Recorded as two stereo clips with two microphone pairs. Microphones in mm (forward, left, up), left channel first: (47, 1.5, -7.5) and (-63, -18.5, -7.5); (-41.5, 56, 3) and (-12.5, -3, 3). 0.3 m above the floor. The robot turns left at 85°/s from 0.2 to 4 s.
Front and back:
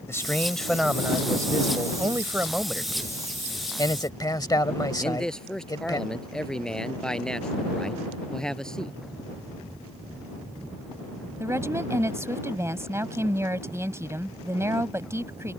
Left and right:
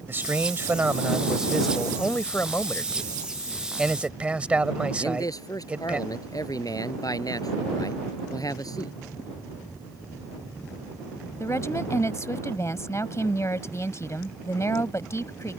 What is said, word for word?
The strange phenomenon was visible only for a moment or two, and as it passed out of my sight... In this first Parliament, every man, by natural right, will have a seat. The regiment and its swift advance now came nearer to the Antietam, the narrow but deep creek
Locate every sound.
0.1 s a man speaking: 40° right; by 6.0 s 5° right
5.0 s a man speaking: 95° left
11.4 s a woman speaking: 135° left